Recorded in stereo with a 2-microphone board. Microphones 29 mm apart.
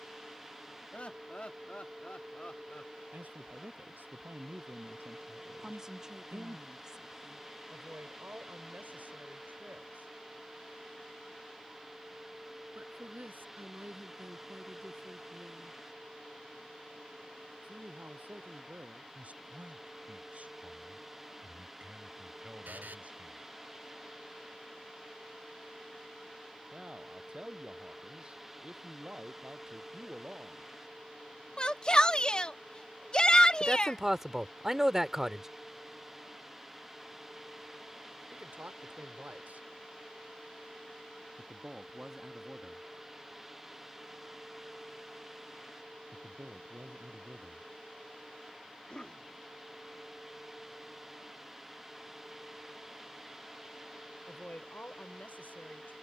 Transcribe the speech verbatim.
Actually, however, it's the time moving will temporarily. Concentrate on something. Avoid all unnecessary trips. But for this, I might have done quite a different thing. See how a certain bird was quite close by, and mechanically held out his hand. Now, I'll tell you, Hawkins, if you like, I'll take you along. We'll kill you! Get out here! But that's impossible. I know that cottage. We can talk between bites. But the bolt was out of order. But the bolt was out of order. Avoid all unnecessary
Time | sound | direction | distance
0.9 | laughter | 45° left (ahead or behind) | ?
3.1 | a man speaking | 80° right | ?
5.6 | a woman speaking | 20° right (ahead or behind) | ?
7.7 | a woman speaking | 70° right (ahead or behind) | ?
12.8 | a woman speaking | 80° right | ?
17.6 | a man speaking | 65° right (ahead or behind) | ?
19.1 | a man speaking | 55° right (ahead or behind) | ?
22.6 | a buzzer | 75° right (ahead or behind) | ?
26.7 | a man speaking | 30° right (ahead or behind) | ?
31.6 | a shout | 30° left (ahead or behind) | ?
33.6 | a man speaking | 10° right (ahead or behind) | ?
38.3 | a man speaking | 60° right (ahead or behind) | ?
41.4 | a man speaking | 20° right (ahead or behind) | ?
46.1 | a man speaking | 60° right (ahead or behind) | ?
48.9 | a cough | 30° left (ahead or behind) | ?
54.3 | a woman speaking | 75° left (ahead or behind) | ?